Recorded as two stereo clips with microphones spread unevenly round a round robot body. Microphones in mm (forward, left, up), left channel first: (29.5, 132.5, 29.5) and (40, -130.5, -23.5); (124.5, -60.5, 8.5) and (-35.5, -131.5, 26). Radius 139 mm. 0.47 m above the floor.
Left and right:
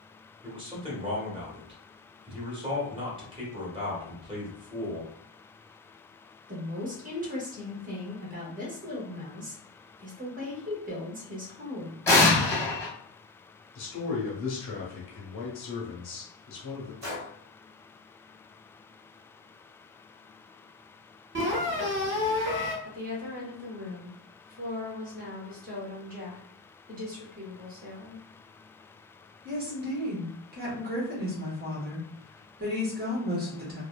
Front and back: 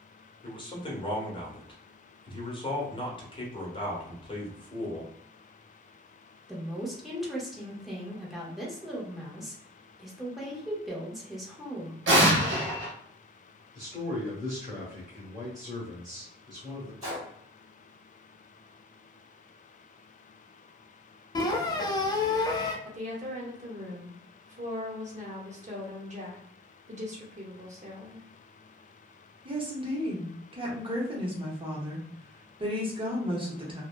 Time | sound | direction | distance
0.4 | a man speaking | 30° right | 1.4 m
6.5 | a woman speaking | 60° right | 1.1 m
12.1 | an explosion | 170° left | 0.5 m
13.8 | a man speaking | 105° left | 1.0 m
17.0 | a gunshot | 90° right | 1.9 m
21.4 | a squeak | 45° right | 1.1 m
22.9 | a woman speaking | 120° right | 1.1 m
29.4 | a woman speaking | 100° right | 1.2 m